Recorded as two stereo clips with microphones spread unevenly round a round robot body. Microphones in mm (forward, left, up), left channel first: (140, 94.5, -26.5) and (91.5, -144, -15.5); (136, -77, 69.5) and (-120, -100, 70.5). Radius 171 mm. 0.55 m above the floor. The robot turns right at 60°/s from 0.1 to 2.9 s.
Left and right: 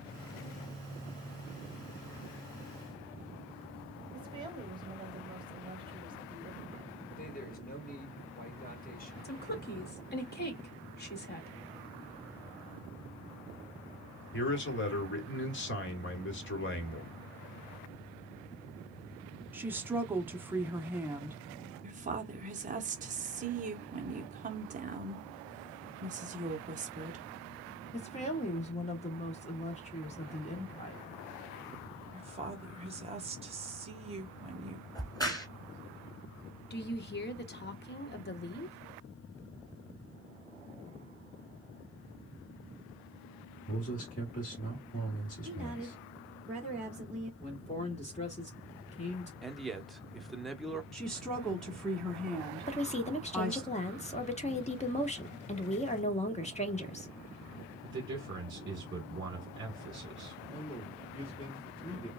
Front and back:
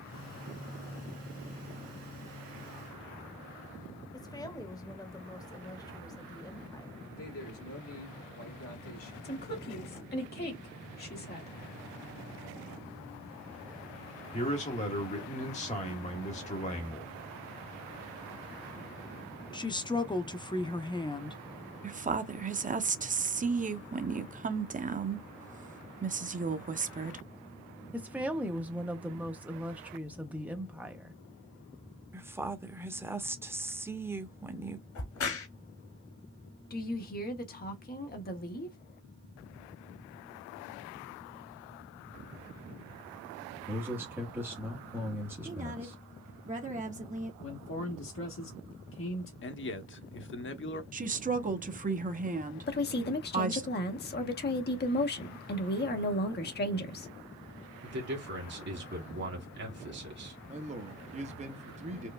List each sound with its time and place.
4.1 s a woman speaking: 50° right, 1.0 m
7.2 s a man speaking: 30° left, 1.8 m
9.2 s a woman speaking: 45° left, 1.7 m
14.3 s a man speaking: 60° left, 1.2 m
19.5 s a woman speaking: 25° right, 0.6 m
21.8 s a woman speaking: 140° right, 0.7 m
27.9 s a woman speaking: 105° left, 0.7 m
32.1 s a woman speaking: 110° right, 0.9 m
35.0 s a crack: 5° left, 2 m
36.7 s a woman speaking: 50° left, 0.9 m
43.7 s a man speaking: 110° left, 1.0 m
45.5 s a woman speaking: 175° left, 1.3 m
47.4 s a man speaking: 25° left, 1.1 m
49.4 s a man speaking: 10° right, 0.8 m
50.9 s a woman speaking: 160° left, 0.8 m
52.7 s a woman speaking: 30° left, 0.9 m
57.8 s a man speaking: 145° right, 1.5 m
60.5 s a man speaking: 135° left, 0.8 m